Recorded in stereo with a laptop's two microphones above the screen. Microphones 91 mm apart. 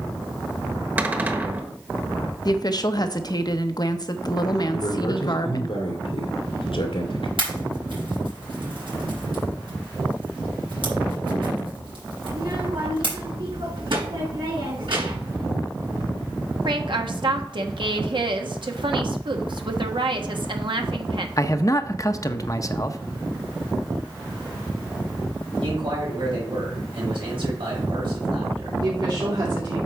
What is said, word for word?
The official hesitated and glanced at the little man's seedy garb. Gigantic. Frank R. Stockton gave his to funny spoofs with a riotous and laughing pen. I have not accustomed myself. He inquired where they were and was answered by a burst of laughter. The official hesitated.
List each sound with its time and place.
1.0 s a cupboard door: 20° right (ahead or behind), 1.2 m
2.5 s a woman speaking: 50° left (ahead or behind), 0.8 m
4.7 s a man speaking: 80° left, 2.5 m
7.4 s a pop: 75° right (ahead or behind), 4.5 m
12.3 s a child speaking: 75° right (ahead or behind), 4.5 m
16.6 s a woman speaking: 65° right (ahead or behind), 1.2 m
21.4 s a man speaking: 40° left (ahead or behind), 0.7 m
25.6 s a man speaking: 75° right (ahead or behind), 5 m
28.8 s a woman speaking: 60° right (ahead or behind), 2.5 m